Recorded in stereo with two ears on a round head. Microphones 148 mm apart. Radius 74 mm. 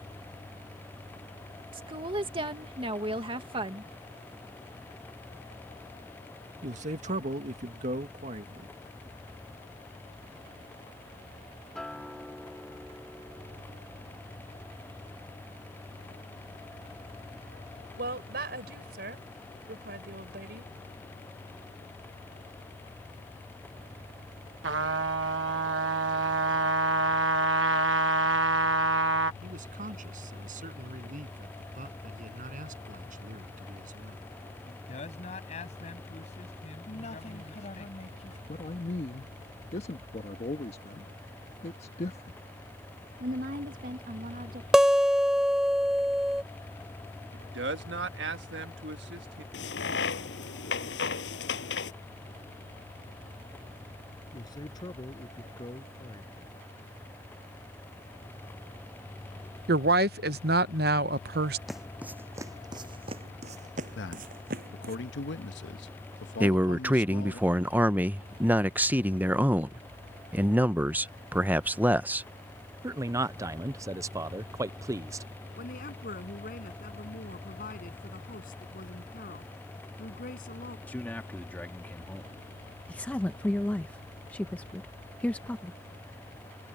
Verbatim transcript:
School is done, now we'll have fun. You'll save trouble if you go quietly. Well, that I do, sir, replied the old lady. He was conscious of a certain relief at the thought that he had not asked Blanche Leary to be his wife. He does not ask them to assist him. Nothing could ever make you. What I mean isn't what I've always done. It's different. When the mind is bent on one object. Does not ask them to assist him. You'll save trouble if you go quietly. Your wife is not now a person. That, according to witnesses, they were retreating before an army not exceeding their own, in numbers perhaps less. Certainly not, Diamond, said his father, quite pleased. When the emperor who reigneth evermore provided for the host that was in peril, through grace alone. Soon after the dragon came home. Be silent for your life, she whispered. Here's Papa.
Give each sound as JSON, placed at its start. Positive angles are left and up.
{"t": 1.7, "sound": "a woman speaking", "side_deg": -35}
{"t": 6.6, "sound": "a man speaking", "side_deg": -45}
{"t": 11.8, "sound": "a guitar", "side_deg": 5}
{"t": 18.0, "sound": "a woman speaking", "side_deg": -60}
{"t": 24.6, "sound": "a trumpet", "side_deg": -80}
{"t": 29.4, "sound": "a man speaking", "side_deg": -50}
{"t": 34.6, "sound": "a man speaking", "side_deg": 40}
{"t": 36.9, "sound": "a woman speaking", "side_deg": 40}
{"t": 38.5, "sound": "a man speaking", "side_deg": 40}
{"t": 43.2, "sound": "a woman speaking", "side_deg": -55}
{"t": 44.7, "sound": "a guitar", "side_deg": -5}
{"t": 47.3, "sound": "a man speaking", "side_deg": -75}
{"t": 49.5, "sound": "a crack", "side_deg": 75}
{"t": 54.3, "sound": "a man speaking", "side_deg": 25}
{"t": 59.7, "sound": "a woman speaking", "side_deg": -65}
{"t": 61.7, "sound": "footsteps", "side_deg": 0}
{"t": 64.0, "sound": "a man speaking", "side_deg": 80}
{"t": 66.4, "sound": "a man speaking", "side_deg": -10}
{"t": 72.8, "sound": "a man speaking", "side_deg": -20}
{"t": 75.6, "sound": "a woman speaking", "side_deg": 55}
{"t": 80.9, "sound": "a man speaking", "side_deg": 10}
{"t": 82.9, "sound": "a woman speaking", "side_deg": 10}